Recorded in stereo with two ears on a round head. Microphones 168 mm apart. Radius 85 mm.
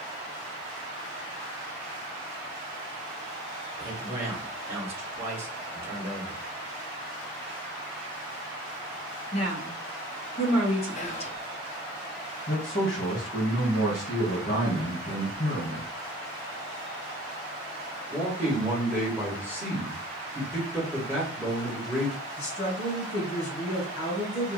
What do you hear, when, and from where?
3.8 s a man speaking: 15° right (ahead or behind), 1.6 m
9.3 s a woman speaking: 35° left (ahead or behind), 2.5 m
10.9 s whispering: 35° left (ahead or behind), 0.9 m
12.5 s a man speaking: 50° left (ahead or behind), 3 m
18.1 s a man speaking: 10° left (ahead or behind), 2 m
22.4 s a woman speaking: 60° left (ahead or behind), 2.5 m